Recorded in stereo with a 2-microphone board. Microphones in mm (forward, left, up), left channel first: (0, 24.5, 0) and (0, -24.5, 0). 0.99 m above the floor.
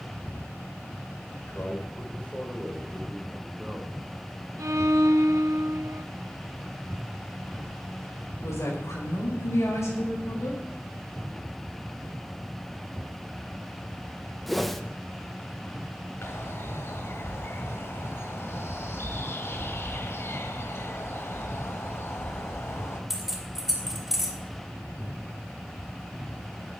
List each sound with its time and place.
1.3 s a man speaking: 45° left (ahead or behind), 4 m; by 3.9 s 5° right (ahead or behind), 3.5 m
4.6 s a violin: 80° right, 0.7 m
8.4 s a woman speaking: 65° left (ahead or behind), 5 m
14.5 s a whoosh: centre (ahead or behind), 0.9 m
16.2 s a bird: 50° left (ahead or behind), 2 m
23.1 s keys jangling: 5° right (ahead or behind), 2.5 m